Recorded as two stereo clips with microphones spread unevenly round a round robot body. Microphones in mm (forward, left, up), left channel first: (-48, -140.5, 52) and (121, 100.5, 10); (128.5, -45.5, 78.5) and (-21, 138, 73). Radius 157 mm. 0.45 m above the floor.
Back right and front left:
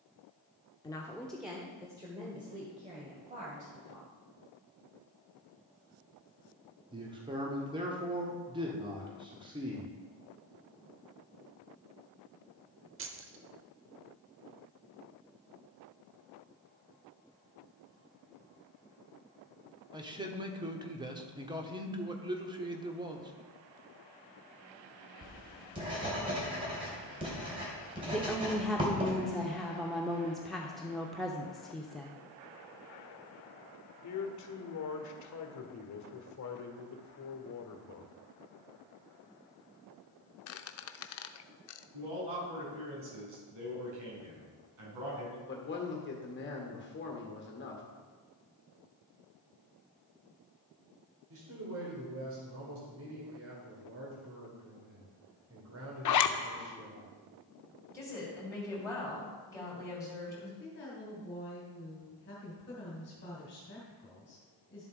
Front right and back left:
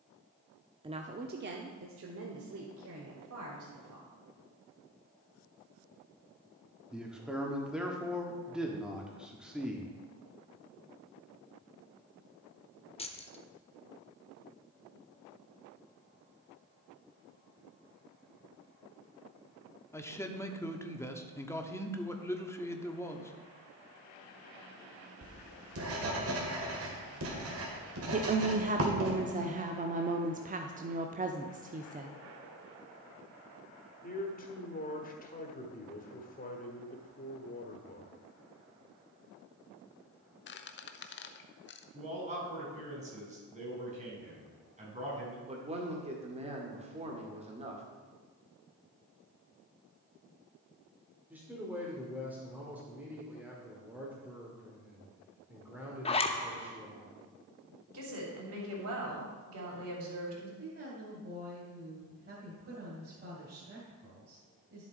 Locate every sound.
0.8 s a woman speaking: 160° left, 0.8 m; by 4.1 s 120° left, 2.5 m
6.9 s a man speaking: 50° left, 1.4 m
13.0 s keys jangling: 15° left, 1.0 m
19.9 s a man speaking: 20° left, 1.2 m
25.2 s writing: 125° left, 2.5 m
28.1 s a woman speaking: 130° left, 0.8 m
34.0 s a man speaking: 100° right, 1.3 m
40.5 s a squeak: 85° right, 0.7 m
41.9 s a man speaking: 70° left, 5 m
45.5 s a man speaking: 175° right, 1.7 m
51.3 s a man speaking: 50° left, 2 m
56.0 s a zipper: 115° right, 0.8 m
57.9 s a woman speaking: 150° left, 3 m
60.6 s a woman speaking: 175° left, 2.5 m